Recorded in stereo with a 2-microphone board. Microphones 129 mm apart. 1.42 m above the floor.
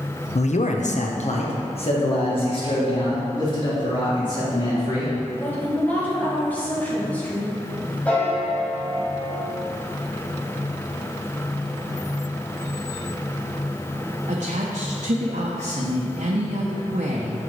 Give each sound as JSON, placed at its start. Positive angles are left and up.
{"t": 0.3, "sound": "a man speaking", "side_deg": 55, "distance_m": 0.7}
{"t": 5.4, "sound": "a woman speaking", "side_deg": 15, "distance_m": 3.0}
{"t": 8.1, "sound": "a piano", "side_deg": 10, "distance_m": 3.0}
{"t": 14.3, "sound": "a woman speaking", "side_deg": -85, "distance_m": 0.8}